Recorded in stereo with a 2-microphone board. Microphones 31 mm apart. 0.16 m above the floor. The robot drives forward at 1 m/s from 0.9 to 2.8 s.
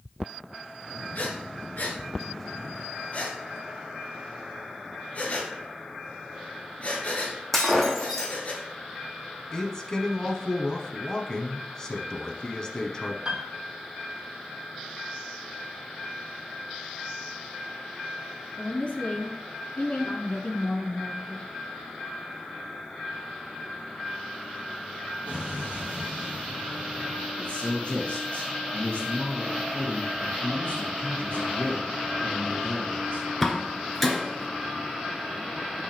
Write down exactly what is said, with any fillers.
It's getting awful rough walking, said Dorothy as they tried. On this way, he went on getting more and more heavy. It suggests Miss Mara putting most of the countries away and the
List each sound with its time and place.
1.1 s breathing: 55° left (ahead or behind), 2 m; by 8.5 s 50° left (ahead or behind), 2.5 m
7.5 s breaking glass: 5° left (ahead or behind), 3 m
9.5 s a man speaking: 20° left (ahead or behind), 1.1 m
13.2 s a piano: 20° right (ahead or behind), 1.2 m
18.6 s a woman speaking: 50° left (ahead or behind), 1.9 m
25.3 s an explosion: 45° right (ahead or behind), 2 m
27.4 s a man speaking: 35° left (ahead or behind), 2 m
33.4 s a door slam: 5° left (ahead or behind), 1.5 m